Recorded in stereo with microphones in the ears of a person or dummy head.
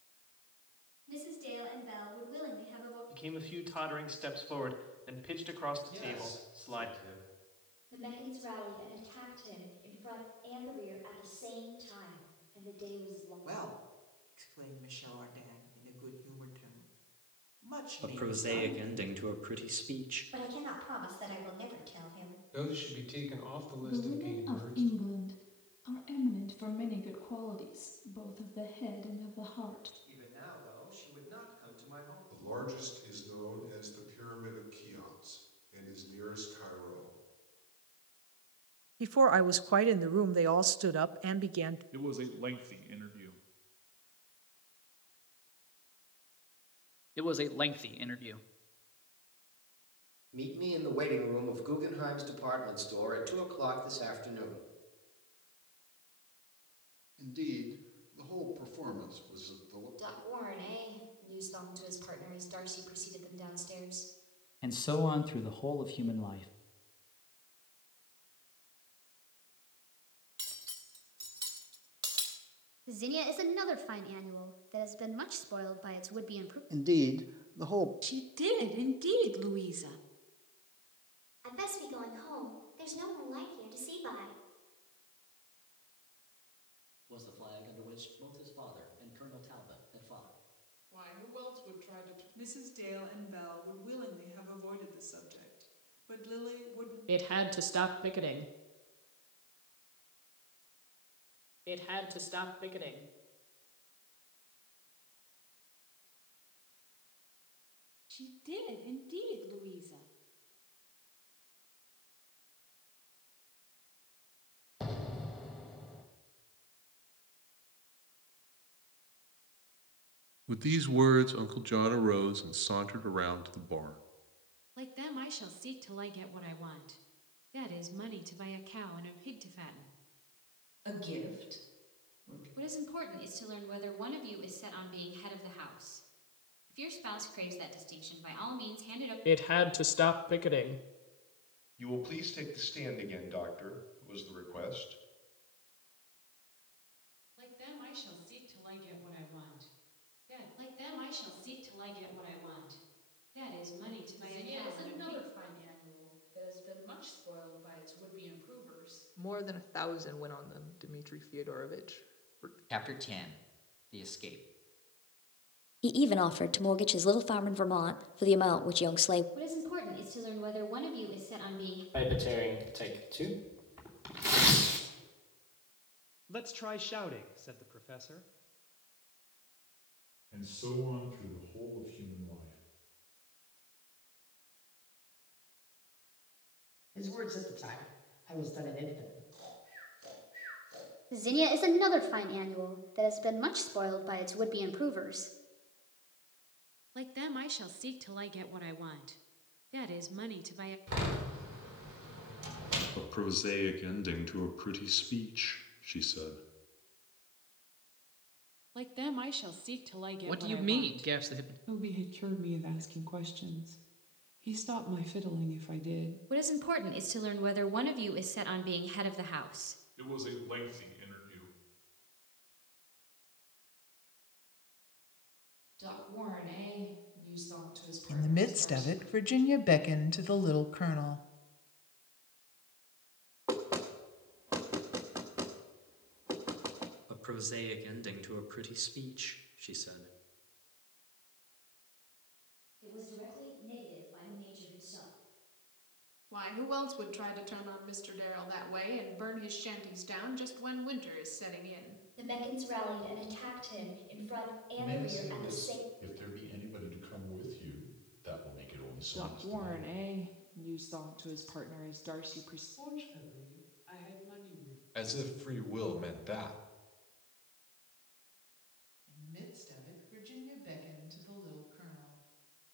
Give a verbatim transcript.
Missus Dale and Belle would willingly have a vote. He came a few tottering steps forward, then pitched across the yes, table, sliding. The Mechans rallied and attacked him in front and the rear at the same time, and the day was long. Well, exclaimed Michel Ardan in a good-humored tone. Much a prosaic ending to a pretty speech. But I cannot promise that I will never tell him. Those should be taken off the list the of gay words. Of England are eminent for many good qualities, both of the head and of the heart. Even now, though, she would not come to my home. The largest is known as the Pyramid of Cheops and is nearest Cairo. Before I was quite in the room, they all stood up and began. It was a lengthy interview. It was a lengthy interview. Meet me in the waiting room of Guggenheim's department store at two o'clock this afternoon. Indeed, the whole performance was a delight. Doc Warren, eh? News spoken to his partner as Darcy preceded them downstairs. And so on through the whole of human life. Zinnia is another fine annual that has been much spoiled by its would-be improvement. Indeed, the whole... She did, indeed, Louisa. I'd best be going home. There's no more light here to see by. Was the flag under which both his father and Colonel Talbot had fought. Why, who else would try to... Missus Dale and Belle would willingly have avoided the subject, but Lily wouldn't... It had to stop picketing. It had to stop picketing. She did, indeed, Louisa. With these words, Uncle John arose and sauntered around to the barn. Like them, I shall seek till I get what I want. That is, money to buy a cow and a pig to fatten. A gift. What is important is to learn whether one of you is set on being head of the house. If your spouse craves that distinction, by all means hand it up. It had to stop picketing. You will please take the stand again, Doctor, was the request. Like them, I shall seek till I get what I want. That, like them, I shall seek till I get what I want. That is money to buy a cow. It's another fine annual that has been much spoiled by its would-be improvers. More than a thousand went on them, Dmitri Fyodorovich. Chapter ten. The Escape. He even offered to mortgage his little farm in Vermont for the amount which young slave... What is important is to learn whether one of you is set on being... Pipetteering, take two. Let's try shouting, said the professor. And so on through the whole of human life. His words at the time. I was then an infant. Zinnia is another fine annual that has been much spoiled by its would-be improvers. Like them, I shall seek till I get what I want. That is, money to buy a... A prosaic ending to a pretty speech, she said. Like them, I shall seek till I get what, what do you I mean? Want. Gasped the hypnotist. Toby had cured me of asking questions. He stopped my fiddling if I did. What is important is to learn whether one of you is set on being head of the house. It was a lengthy interview. Doc Warren, eh? News spoken to his partner. In the midst of it, Virginia beckoned to the little colonel. A prosaic ending to a pretty speech, she said. It was directly negative by Major himself. Why, who else would try to turn on Mister Darrell that way and burn his shanties down just when winter is setting in? The Mechans rallied and attacked him in front and the rear at the same... If there be anybody to come with you, that will make it only so much. Doc Warren, eh? News thought to his partner as Darcy pursued. Fortunately, I had money with... As if free will meant that. In the midst of it, Virginia beckoned to the little colonel.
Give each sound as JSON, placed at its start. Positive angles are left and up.
{"t": 1.1, "sound": "a woman speaking", "side_deg": -70, "distance_m": 9.0}
{"t": 3.1, "sound": "a man speaking", "side_deg": -5, "distance_m": 2.0}
{"t": 5.9, "sound": "a man speaking", "side_deg": -70, "distance_m": 8.5}
{"t": 7.9, "sound": "a woman speaking", "side_deg": -20, "distance_m": 5.5}
{"t": 13.4, "sound": "a woman speaking", "side_deg": -70, "distance_m": 3.0}
{"t": 18.0, "sound": "a man speaking", "side_deg": -45, "distance_m": 1.2}
{"t": 20.3, "sound": "a woman speaking", "side_deg": -25, "distance_m": 6.0}
{"t": 22.5, "sound": "a man speaking", "side_deg": -10, "distance_m": 5.0}
{"t": 23.8, "sound": "a woman speaking", "side_deg": 20, "distance_m": 1.9}
{"t": 30.1, "sound": "a man speaking", "side_deg": -90, "distance_m": 8.0}
{"t": 32.3, "sound": "a man speaking", "side_deg": -75, "distance_m": 5.0}
{"t": 39.0, "sound": "a woman speaking", "side_deg": -70, "distance_m": 0.6}
{"t": 41.9, "sound": "a man speaking", "side_deg": -50, "distance_m": 0.7}
{"t": 47.2, "sound": "a man speaking", "side_deg": 10, "distance_m": 0.7}
{"t": 50.3, "sound": "a man speaking", "side_deg": -90, "distance_m": 3.0}
{"t": 57.2, "sound": "a man speaking", "side_deg": -50, "distance_m": 3.0}
{"t": 60.0, "sound": "a woman speaking", "side_deg": -60, "distance_m": 3.5}
{"t": 64.6, "sound": "a man speaking", "side_deg": 20, "distance_m": 1.0}
{"t": 70.4, "sound": "cutlery clinking", "side_deg": -20, "distance_m": 1.3}
{"t": 72.9, "sound": "a woman speaking", "side_deg": -70, "distance_m": 0.8}
{"t": 76.7, "sound": "a man speaking", "side_deg": -20, "distance_m": 0.6}
{"t": 78.0, "sound": "a woman speaking", "side_deg": -65, "distance_m": 1.3}
{"t": 81.4, "sound": "a woman speaking", "side_deg": -70, "distance_m": 4.5}
{"t": 87.1, "sound": "a man speaking", "side_deg": -45, "distance_m": 3.5}
{"t": 90.9, "sound": "a woman speaking", "side_deg": -50, "distance_m": 5.0}
{"t": 92.3, "sound": "a woman speaking", "side_deg": -70, "distance_m": 3.5}
{"t": 97.1, "sound": "a woman speaking", "side_deg": -75, "distance_m": 0.7}
{"t": 101.7, "sound": "a woman speaking", "side_deg": -15, "distance_m": 1.4}
{"t": 108.1, "sound": "a woman speaking", "side_deg": -25, "distance_m": 1.3}
{"t": 114.8, "sound": "an explosion", "side_deg": 0, "distance_m": 1.5}
{"t": 120.5, "sound": "a man speaking", "side_deg": -60, "distance_m": 0.8}
{"t": 124.8, "sound": "a woman speaking", "side_deg": -65, "distance_m": 1.3}
{"t": 130.8, "sound": "a woman speaking", "side_deg": -45, "distance_m": 7.0}
{"t": 132.6, "sound": "a woman speaking", "side_deg": -85, "distance_m": 2.5}
{"t": 139.2, "sound": "a woman speaking", "side_deg": 45, "distance_m": 0.5}
{"t": 141.8, "sound": "a man speaking", "side_deg": 5, "distance_m": 2.5}
{"t": 147.4, "sound": "a woman speaking", "side_deg": -55, "distance_m": 6.0}
{"t": 150.6, "sound": "a woman speaking", "side_deg": -65, "distance_m": 9.0}
{"t": 154.2, "sound": "a woman speaking", "side_deg": -50, "distance_m": 7.0}
{"t": 159.2, "sound": "a woman speaking", "side_deg": 15, "distance_m": 0.9}
{"t": 162.7, "sound": "a man speaking", "side_deg": 0, "distance_m": 1.5}
{"t": 165.8, "sound": "a woman speaking", "side_deg": 25, "distance_m": 0.5}
{"t": 169.3, "sound": "a woman speaking", "side_deg": -25, "distance_m": 1.9}
{"t": 171.9, "sound": "tearing paper", "side_deg": -15, "distance_m": 2.5}
{"t": 176.3, "sound": "a man speaking", "side_deg": 5, "distance_m": 0.6}
{"t": 180.3, "sound": "a man speaking", "side_deg": -35, "distance_m": 4.0}
{"t": 186.9, "sound": "a man speaking", "side_deg": 5, "distance_m": 3.5}
{"t": 189.3, "sound": "snoring", "side_deg": -80, "distance_m": 6.0}
{"t": 191.1, "sound": "a woman speaking", "side_deg": -20, "distance_m": 1.2}
{"t": 196.9, "sound": "a woman speaking", "side_deg": -55, "distance_m": 0.9}
{"t": 200.9, "sound": "a door slam", "side_deg": -70, "distance_m": 4.5}
{"t": 202.9, "sound": "a man speaking", "side_deg": 30, "distance_m": 1.5}
{"t": 208.8, "sound": "a woman speaking", "side_deg": -25, "distance_m": 0.9}
{"t": 210.3, "sound": "a man speaking", "side_deg": -50, "distance_m": 0.7}
{"t": 211.7, "sound": "a woman speaking", "side_deg": -35, "distance_m": 1.1}
{"t": 216.3, "sound": "a woman speaking", "side_deg": -60, "distance_m": 1.0}
{"t": 220.0, "sound": "a man speaking", "side_deg": -65, "distance_m": 3.5}
{"t": 225.8, "sound": "a woman speaking", "side_deg": -55, "distance_m": 5.5}
{"t": 228.1, "sound": "a woman speaking", "side_deg": 40, "distance_m": 0.6}
{"t": 233.5, "sound": "knocking", "side_deg": -15, "distance_m": 1.1}
{"t": 237.1, "sound": "a man speaking", "side_deg": -70, "distance_m": 1.5}
{"t": 242.8, "sound": "a woman speaking", "side_deg": -80, "distance_m": 8.0}
{"t": 246.3, "sound": "a woman speaking", "side_deg": -85, "distance_m": 2.5}
{"t": 252.2, "sound": "a woman speaking", "side_deg": -30, "distance_m": 6.5}
{"t": 254.8, "sound": "a man speaking", "side_deg": -40, "distance_m": 5.0}
{"t": 259.1, "sound": "a woman speaking", "side_deg": -15, "distance_m": 0.9}
{"t": 262.8, "sound": "a woman speaking", "side_deg": 5, "distance_m": 5.0}
{"t": 264.9, "sound": "a man speaking", "side_deg": 0, "distance_m": 2.5}
{"t": 269.1, "sound": "a woman speaking", "side_deg": -50, "distance_m": 6.0}